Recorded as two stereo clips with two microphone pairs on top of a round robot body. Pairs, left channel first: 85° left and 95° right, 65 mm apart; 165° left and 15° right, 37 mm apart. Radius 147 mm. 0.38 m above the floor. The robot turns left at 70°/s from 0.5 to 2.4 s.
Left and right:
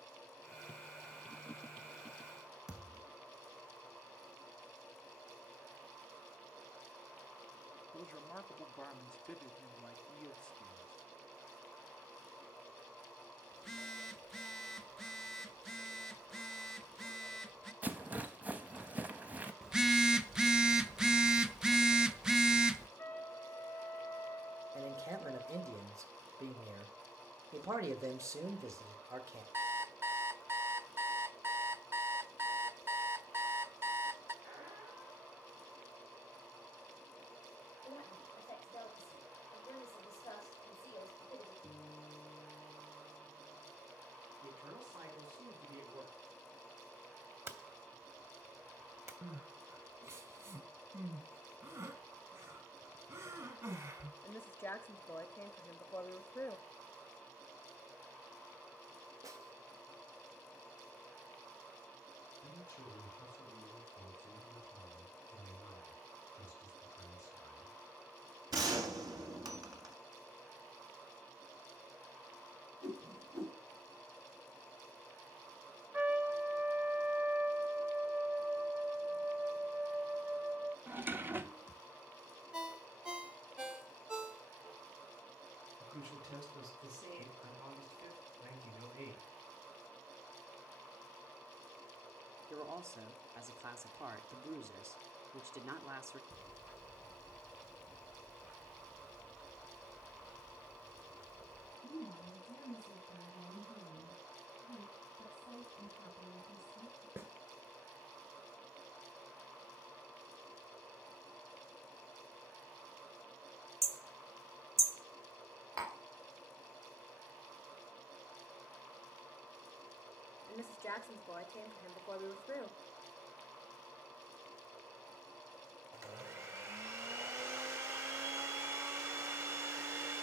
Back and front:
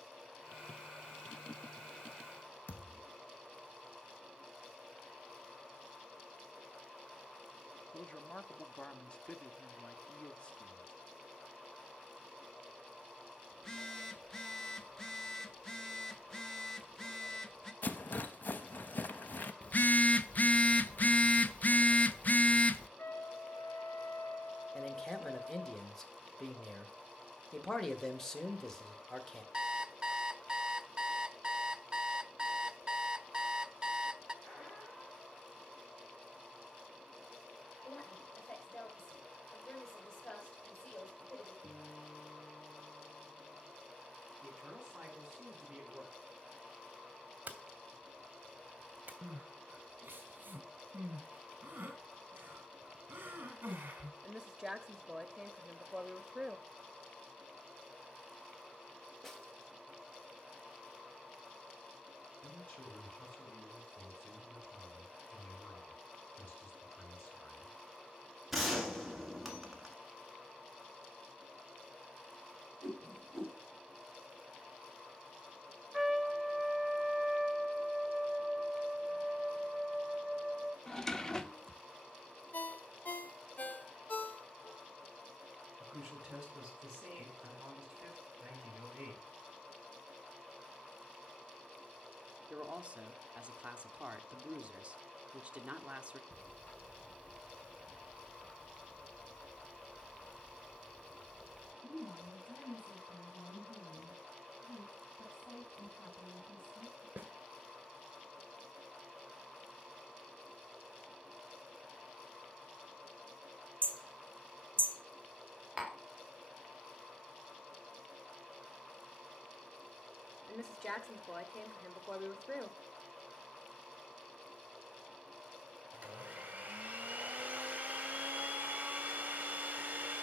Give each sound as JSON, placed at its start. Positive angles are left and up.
{"t": 2.7, "sound": "a thud", "azimuth_deg": -175, "distance_m": 1.2}
{"t": 7.9, "sound": "a man speaking", "azimuth_deg": 155, "distance_m": 0.9}
{"t": 13.5, "sound": "a phone buzzing", "azimuth_deg": 165, "distance_m": 1.3}
{"t": 17.8, "sound": "a rattle", "azimuth_deg": -160, "distance_m": 0.6}
{"t": 19.6, "sound": "a phone buzzing", "azimuth_deg": -170, "distance_m": 0.8}
{"t": 23.0, "sound": "a trumpet", "azimuth_deg": 145, "distance_m": 1.4}
{"t": 24.8, "sound": "a man speaking", "azimuth_deg": -125, "distance_m": 1.7}
{"t": 29.5, "sound": "an alarm clock", "azimuth_deg": -85, "distance_m": 0.7}
{"t": 34.4, "sound": "a squeak", "azimuth_deg": -125, "distance_m": 3.5}
{"t": 37.8, "sound": "a woman speaking", "azimuth_deg": 130, "distance_m": 2.5}
{"t": 41.6, "sound": "a guitar", "azimuth_deg": 140, "distance_m": 1.2}
{"t": 44.4, "sound": "a man speaking", "azimuth_deg": -85, "distance_m": 5.5}
{"t": 47.5, "sound": "hammering", "azimuth_deg": -55, "distance_m": 1.7}
{"t": 49.2, "sound": "crying", "azimuth_deg": -55, "distance_m": 2.0}
{"t": 54.2, "sound": "a woman speaking", "azimuth_deg": 75, "distance_m": 0.9}
{"t": 59.2, "sound": "a snare drum", "azimuth_deg": -120, "distance_m": 1.6}
{"t": 62.4, "sound": "a man speaking", "azimuth_deg": 145, "distance_m": 5.0}
{"t": 68.5, "sound": "a gunshot", "azimuth_deg": -105, "distance_m": 1.6}
{"t": 72.8, "sound": "a whoosh", "azimuth_deg": -115, "distance_m": 3.5}
{"t": 75.9, "sound": "a trumpet", "azimuth_deg": -115, "distance_m": 0.8}
{"t": 80.9, "sound": "a drawer", "azimuth_deg": -140, "distance_m": 0.8}
{"t": 82.5, "sound": "a ringtone", "azimuth_deg": -170, "distance_m": 1.1}
{"t": 85.8, "sound": "a man speaking", "azimuth_deg": -90, "distance_m": 5.0}
{"t": 92.5, "sound": "a man speaking", "azimuth_deg": -70, "distance_m": 1.0}
{"t": 96.3, "sound": "ticking", "azimuth_deg": -170, "distance_m": 2.5}
{"t": 101.8, "sound": "a woman speaking", "azimuth_deg": 120, "distance_m": 4.5}
{"t": 107.2, "sound": "a snare drum", "azimuth_deg": -50, "distance_m": 2.0}
{"t": 113.8, "sound": "hammering", "azimuth_deg": -50, "distance_m": 1.1}
{"t": 115.8, "sound": "tapping", "azimuth_deg": -100, "distance_m": 1.9}
{"t": 120.5, "sound": "a woman speaking", "azimuth_deg": 115, "distance_m": 1.4}
{"t": 125.9, "sound": "a blender", "azimuth_deg": -60, "distance_m": 1.9}